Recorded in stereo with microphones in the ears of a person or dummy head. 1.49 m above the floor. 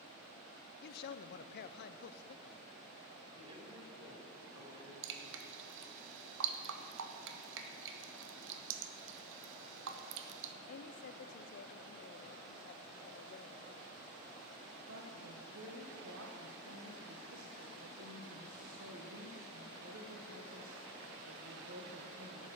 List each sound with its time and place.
0.8 s a man speaking: 55° left (ahead or behind), 0.6 m
3.4 s a man speaking: 35° right (ahead or behind), 5 m
5.0 s dripping: 75° right (ahead or behind), 1.0 m
10.7 s a woman speaking: 55° left (ahead or behind), 0.6 m
14.9 s a woman speaking: 80° right, 1.3 m